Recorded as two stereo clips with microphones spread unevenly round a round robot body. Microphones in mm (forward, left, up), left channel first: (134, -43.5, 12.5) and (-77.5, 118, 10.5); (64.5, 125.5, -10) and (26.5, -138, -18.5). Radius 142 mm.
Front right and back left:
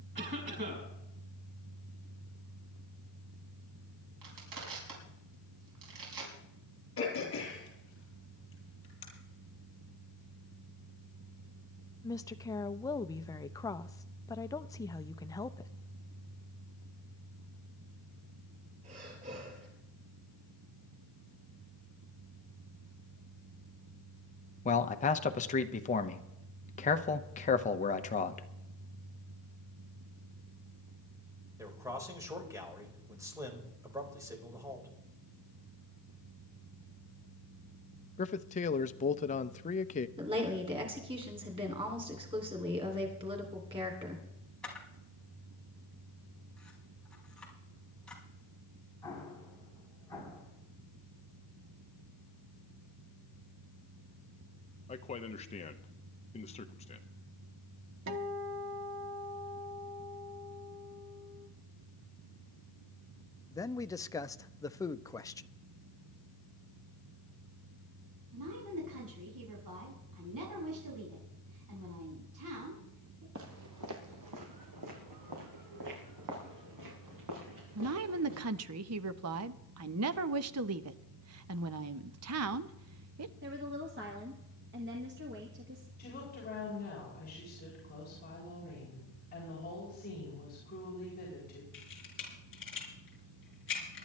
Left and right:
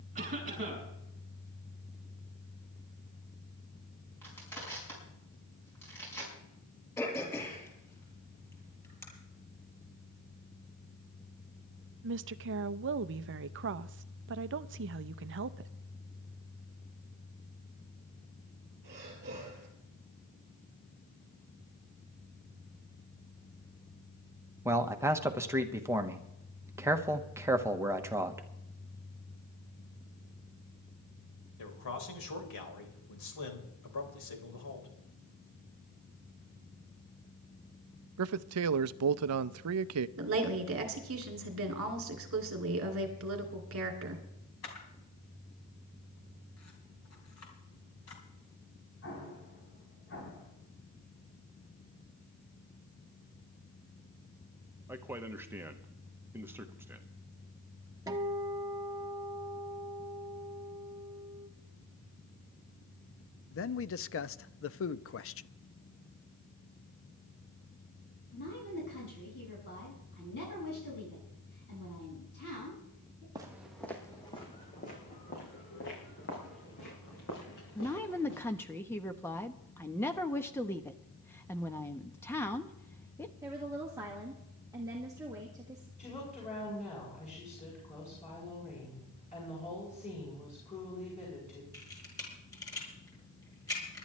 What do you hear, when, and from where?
0.1 s a cough: 165° right, 5.5 m
4.2 s crushing: 165° left, 5.5 m
7.0 s throat clearing: 5° left, 6.5 m
12.0 s a woman speaking: 110° right, 0.6 m
18.8 s breathing: 155° right, 4 m
24.6 s a man speaking: 35° right, 1.0 m
31.6 s a man speaking: 65° left, 4 m
38.2 s a man speaking: 100° right, 0.5 m
40.2 s a woman speaking: 145° right, 2.5 m
44.6 s a camera shutter: 50° left, 4.5 m
49.0 s an explosion: 40° left, 7.5 m
54.9 s a man speaking: 35° right, 0.9 m
58.1 s a guitar: 175° right, 0.9 m
63.5 s a man speaking: 40° left, 0.7 m
68.3 s a woman speaking: 140° left, 6.5 m
73.3 s footsteps: 175° right, 1.9 m; by 78.4 s 130° left, 8 m
77.8 s a woman speaking: 165° left, 0.8 m
83.4 s a woman speaking: 175° right, 1.5 m
86.0 s a woman speaking: 15° left, 8 m
91.7 s a camera shutter: 5° left, 6.5 m